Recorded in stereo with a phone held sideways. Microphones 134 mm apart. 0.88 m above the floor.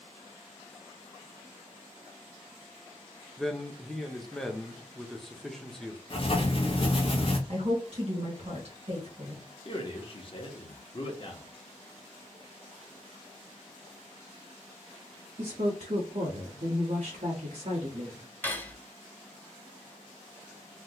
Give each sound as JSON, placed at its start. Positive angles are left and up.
{"t": 3.4, "sound": "a man speaking", "side_deg": 5, "distance_m": 0.6}
{"t": 6.1, "sound": "writing", "side_deg": 45, "distance_m": 0.7}
{"t": 7.5, "sound": "a woman speaking", "side_deg": -50, "distance_m": 1.6}
{"t": 9.7, "sound": "a man speaking", "side_deg": 40, "distance_m": 1.0}
{"t": 15.4, "sound": "a woman speaking", "side_deg": -65, "distance_m": 1.2}
{"t": 18.4, "sound": "cutlery clinking", "side_deg": 15, "distance_m": 0.8}